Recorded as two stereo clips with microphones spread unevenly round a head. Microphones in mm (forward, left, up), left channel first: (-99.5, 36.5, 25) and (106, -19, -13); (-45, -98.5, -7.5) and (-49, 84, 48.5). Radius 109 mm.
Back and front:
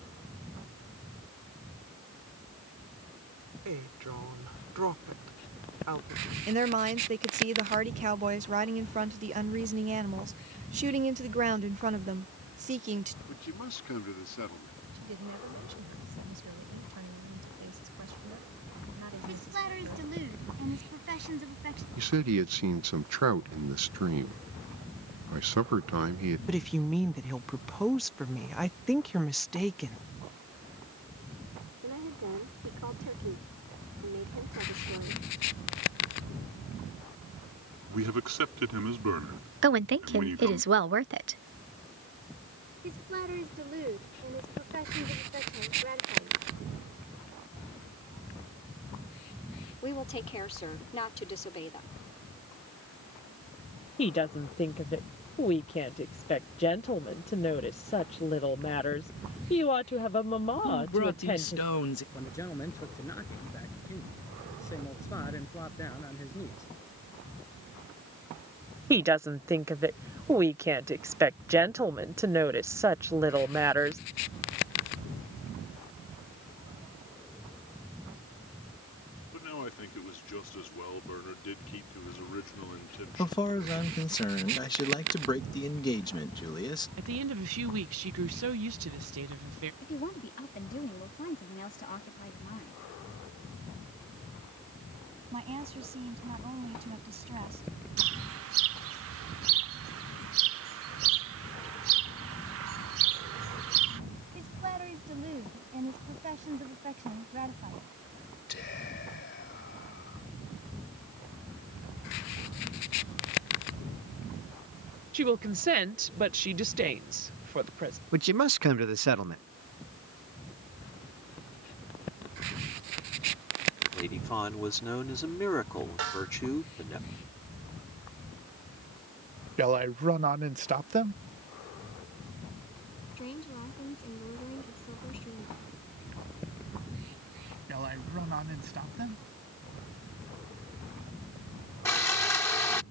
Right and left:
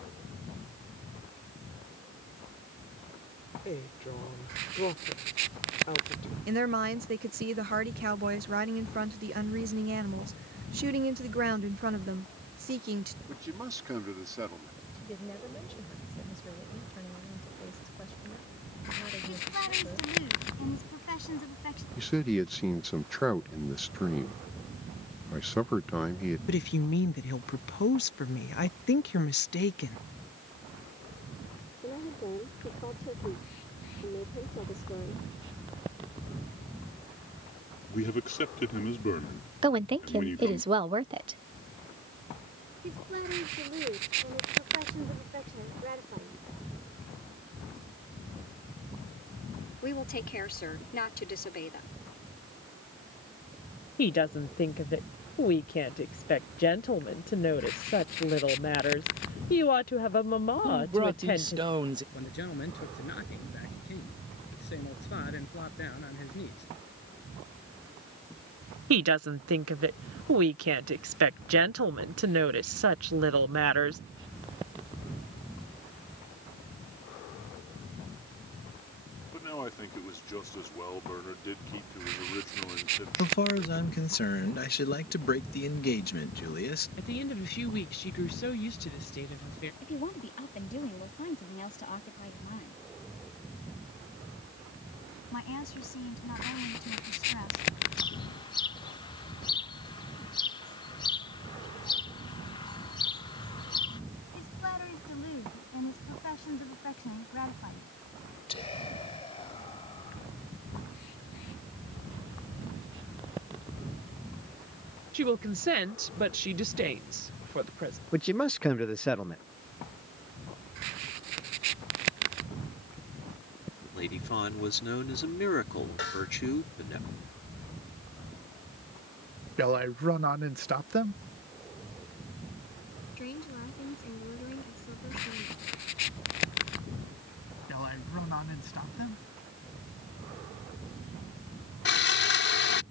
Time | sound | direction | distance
3.6 | a woman speaking | 25° right | ?
6.5 | a woman speaking | 45° left | ?
13.3 | a man speaking | 160° left | ?
14.9 | a woman speaking | straight ahead | ?
19.3 | a woman speaking | 60° right | ?
22.0 | a man speaking | straight ahead | ?
26.5 | a woman speaking | 105° right | ?
31.8 | a woman speaking | 15° right | ?
37.9 | a man speaking | 30° right | ?
39.6 | a woman speaking | 20° left | ?
42.8 | a woman speaking | 35° left | ?
49.8 | a woman speaking | 130° right | ?
54.0 | a woman speaking | 140° right | ?
60.6 | a man speaking | 150° left | ?
62.1 | a man speaking | 120° right | ?
68.9 | a woman speaking | 65° left | ?
79.3 | a man speaking | 165° right | ?
83.2 | a man speaking | 120° right | ?
87.0 | a woman speaking | 45° right | ?
89.8 | a woman speaking | 140° right | ?
95.3 | a woman speaking | 80° right | ?
98.0 | a bird | 10° right | ?
104.3 | a woman speaking | 75° right | ?
108.5 | whispering | 155° right | ?
115.1 | a woman speaking | 35° left | ?
118.1 | a man speaking | 5° right | ?
123.9 | a man speaking | 120° right | ?
126.0 | a snare drum | 45° right | ?
129.6 | a man speaking | 40° left | ?
133.2 | a woman speaking | 130° right | ?
137.7 | a man speaking | 65° right | ?
141.8 | sawing | 120° right | ?